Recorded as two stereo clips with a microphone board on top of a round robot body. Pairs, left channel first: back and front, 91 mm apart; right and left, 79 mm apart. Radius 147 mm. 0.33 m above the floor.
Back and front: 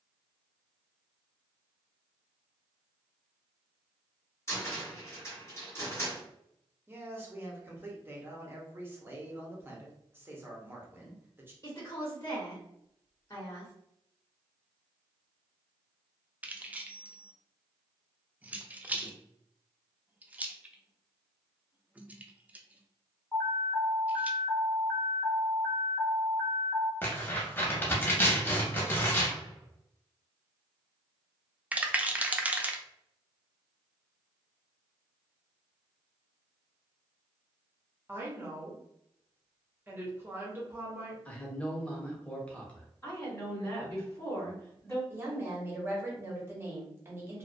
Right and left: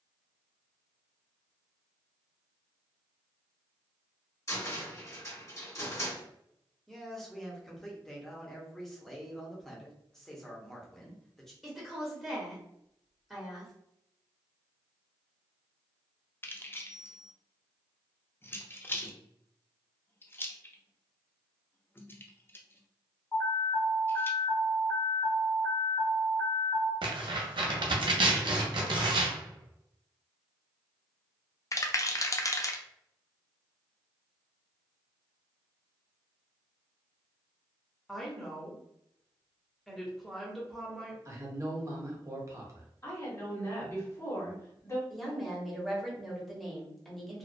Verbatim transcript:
Yes, we have complete data on every slave on the planet, Cesar Martwin. The ch- Is the cause there? I asked. I know. And it climbed upon my. I have no mama or papa. I had known that before, though. The young man made a reverent note of the name, and the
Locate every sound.
4.5 s a cupboard door: 130° right, 2.0 m
6.9 s a man speaking: 10° right, 1.0 m
11.6 s a woman speaking: straight behind, 1.3 m
16.4 s keys jangling: 60° right, 0.6 m
23.3 s an alarm: 125° right, 1.2 m
27.0 s tearing paper: 110° left, 0.6 m
31.7 s a rattle: 65° right, 0.5 m
38.1 s a woman speaking: 5° right, 1.1 m
41.2 s a man speaking: 110° left, 1.1 m
43.0 s a woman speaking: 130° right, 1.9 m
45.1 s a woman speaking: 5° right, 1.2 m